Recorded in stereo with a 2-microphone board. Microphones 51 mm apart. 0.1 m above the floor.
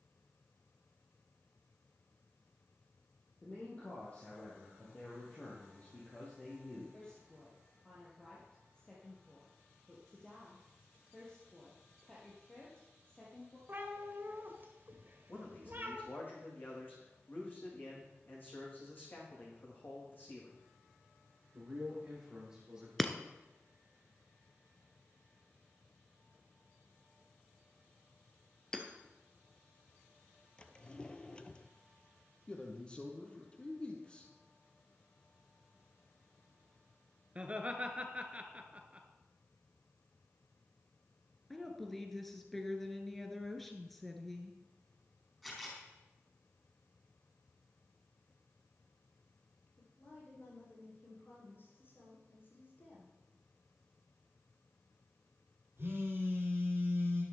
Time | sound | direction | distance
3.4 | a man speaking | 30° left (ahead or behind) | 3 m
6.9 | a woman speaking | 20° left (ahead or behind) | 2.5 m
13.7 | a cat meowing | 40° right (ahead or behind) | 2.5 m
15.3 | a man speaking | 45° left (ahead or behind) | 5.5 m
21.5 | a man speaking | 15° right (ahead or behind) | 6 m
23.0 | breaking glass | 5° left (ahead or behind) | 0.8 m
28.7 | hammering | 15° left (ahead or behind) | 1.6 m
30.6 | a drawer | 20° left (ahead or behind) | 0.7 m
32.5 | a man speaking | 20° left (ahead or behind) | 2 m
37.4 | laughter | 25° right (ahead or behind) | 1.3 m
41.5 | a woman speaking | 5° left (ahead or behind) | 1.5 m
45.4 | a camera shutter | centre (ahead or behind) | 4.5 m
49.8 | a woman speaking | 50° left (ahead or behind) | 6 m
55.8 | a phone buzzing | 50° right (ahead or behind) | 2.5 m